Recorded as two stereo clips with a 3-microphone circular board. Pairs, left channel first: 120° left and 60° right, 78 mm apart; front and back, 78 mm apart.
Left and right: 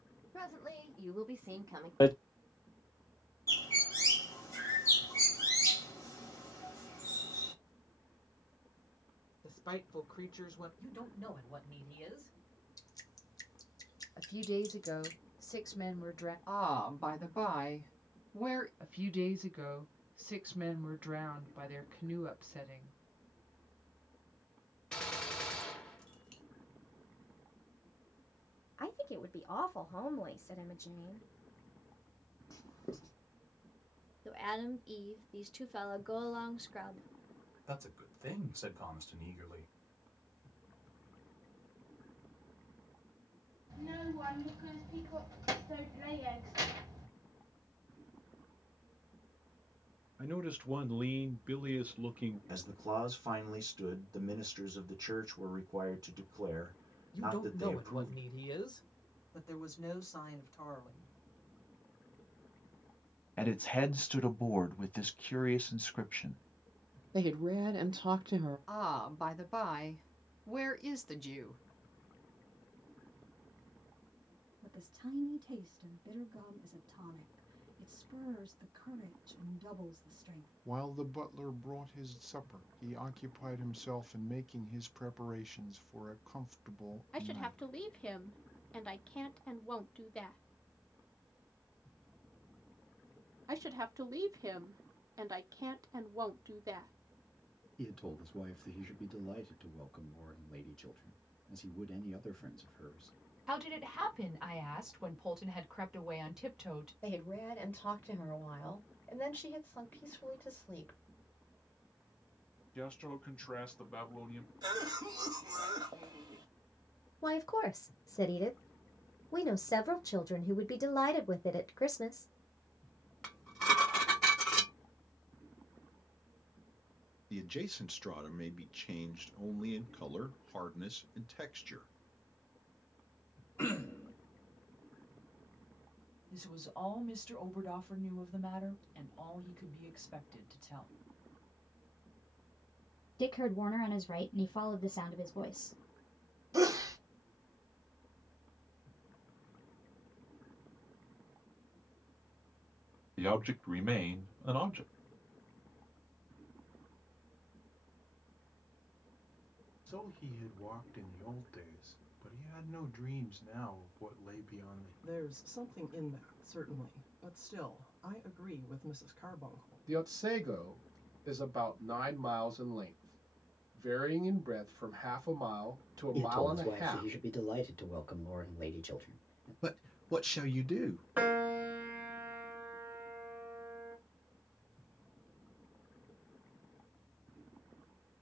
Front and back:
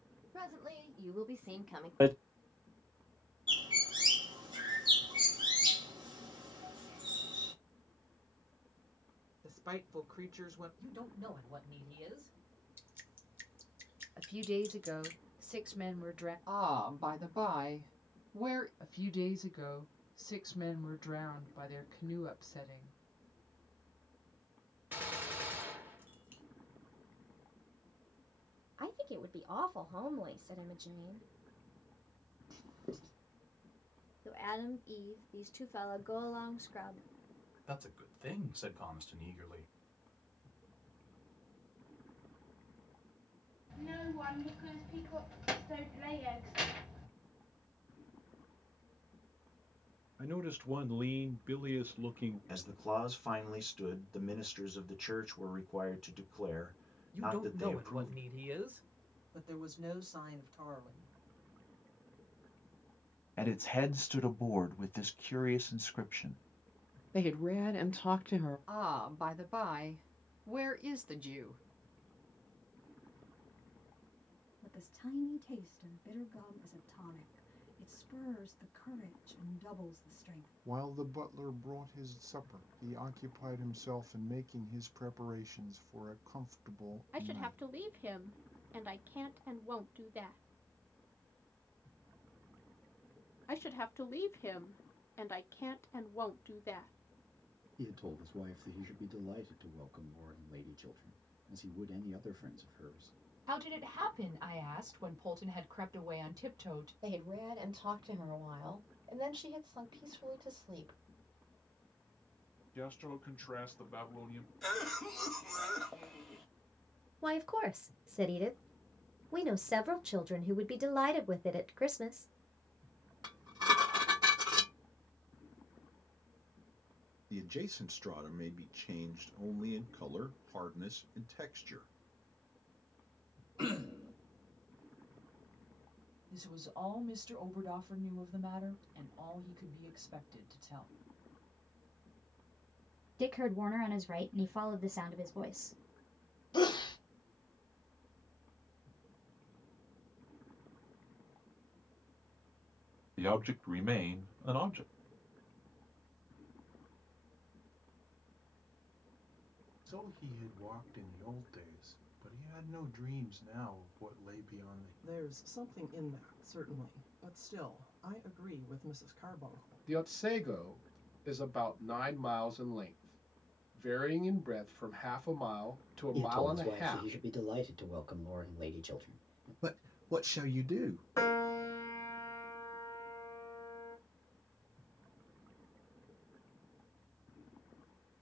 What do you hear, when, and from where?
0.3 s a woman speaking: 165° left, 1.2 m; by 1.9 s 80° right, 0.9 m
2.0 s hammering: 135° left, 0.5 m
3.5 s a bird: 175° left, 1.3 m
9.4 s a woman speaking: 140° left, 0.9 m
10.8 s a man speaking: 165° right, 1.6 m
12.8 s dripping: 130° left, 0.7 m
14.2 s a woman speaking: 110° left, 0.8 m
16.5 s a woman speaking: 170° right, 1.0 m
18.8 s a woman speaking: 5° left, 1.0 m
24.9 s a gunshot: 175° right, 0.8 m
28.8 s a woman speaking: 170° left, 0.5 m
32.5 s writing: 160° left, 0.9 m
34.2 s a woman speaking: 25° left, 0.5 m
37.7 s a man speaking: 105° right, 1.3 m
43.7 s a child speaking: 100° right, 1.3 m
50.2 s a man speaking: 125° right, 0.6 m
52.5 s a man speaking: 85° right, 1.2 m
57.1 s a man speaking: 115° left, 0.6 m
59.3 s a woman speaking: 170° left, 1.5 m
63.4 s a man speaking: 55° left, 0.6 m
67.1 s a woman speaking: 70° right, 0.6 m
68.7 s a woman speaking: 150° right, 0.6 m
74.6 s a woman speaking: 75° right, 1.1 m
80.7 s a man speaking: 145° right, 0.5 m
87.1 s a woman speaking: straight behind, 0.6 m
93.5 s a woman speaking: 45° right, 0.6 m
97.8 s a man speaking: 160° right, 1.6 m
103.5 s a woman speaking: 145° right, 1.2 m
107.0 s a woman speaking: 175° right, 1.7 m
112.8 s a man speaking: 55° left, 0.8 m
114.6 s a cough: 85° right, 1.1 m
117.2 s a woman speaking: 105° left, 0.6 m
123.2 s dishes clattering: 160° right, 1.4 m
127.3 s a man speaking: 145° right, 0.8 m
133.6 s throat clearing: 175° left, 1.7 m
136.3 s a woman speaking: 165° right, 1.6 m
143.2 s a woman speaking: 115° left, 0.9 m
146.5 s a sneeze: 15° right, 0.6 m
153.2 s a man speaking: 120° right, 0.8 m
159.9 s a man speaking: 170° right, 1.4 m
165.0 s a woman speaking: 135° right, 1.0 m
169.9 s a man speaking: 90° right, 1.4 m
176.1 s a man speaking: straight behind, 1.5 m
179.6 s a man speaking: 155° right, 0.6 m
181.2 s a piano: 5° right, 0.8 m